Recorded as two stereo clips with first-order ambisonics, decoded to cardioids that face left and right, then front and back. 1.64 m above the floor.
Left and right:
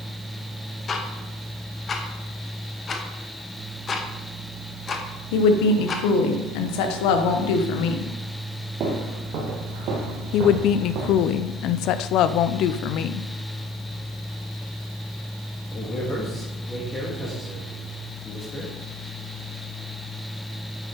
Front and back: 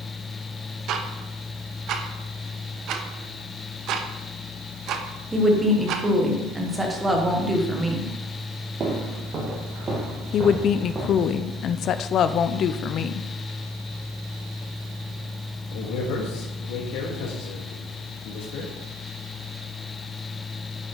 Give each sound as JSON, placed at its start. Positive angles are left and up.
{"t": 0.9, "sound": "ticking", "azimuth_deg": 150, "distance_m": 1.0}
{"t": 5.3, "sound": "a woman speaking", "azimuth_deg": 95, "distance_m": 1.6}
{"t": 8.8, "sound": "footsteps", "azimuth_deg": -130, "distance_m": 2.0}
{"t": 10.3, "sound": "a woman speaking", "azimuth_deg": 50, "distance_m": 0.6}
{"t": 15.7, "sound": "a man speaking", "azimuth_deg": 15, "distance_m": 2.0}